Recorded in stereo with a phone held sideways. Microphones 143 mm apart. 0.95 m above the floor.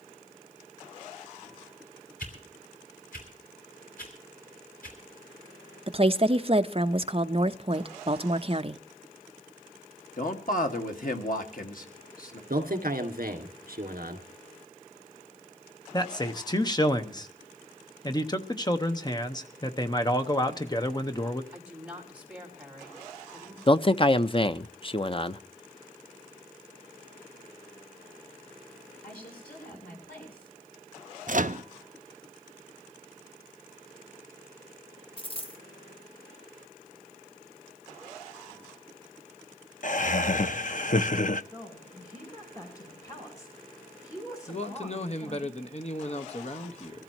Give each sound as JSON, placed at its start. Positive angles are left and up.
{"t": 2.2, "sound": "a whoosh", "side_deg": 65, "distance_m": 3.0}
{"t": 5.9, "sound": "a woman speaking", "side_deg": -40, "distance_m": 0.7}
{"t": 10.2, "sound": "a man speaking", "side_deg": 65, "distance_m": 1.7}
{"t": 12.5, "sound": "a man speaking", "side_deg": -65, "distance_m": 2.0}
{"t": 15.9, "sound": "a man speaking", "side_deg": 30, "distance_m": 1.0}
{"t": 21.5, "sound": "a woman speaking", "side_deg": -10, "distance_m": 5.0}
{"t": 23.7, "sound": "a man speaking", "side_deg": 35, "distance_m": 0.6}
{"t": 29.0, "sound": "a woman speaking", "side_deg": 85, "distance_m": 8.0}
{"t": 31.3, "sound": "a microwave", "side_deg": -60, "distance_m": 0.5}
{"t": 35.2, "sound": "a dropped coin", "side_deg": 35, "distance_m": 1.5}
{"t": 39.8, "sound": "laughter", "side_deg": 60, "distance_m": 0.7}
{"t": 41.5, "sound": "a woman speaking", "side_deg": 20, "distance_m": 8.0}
{"t": 44.5, "sound": "a man speaking", "side_deg": 45, "distance_m": 1.2}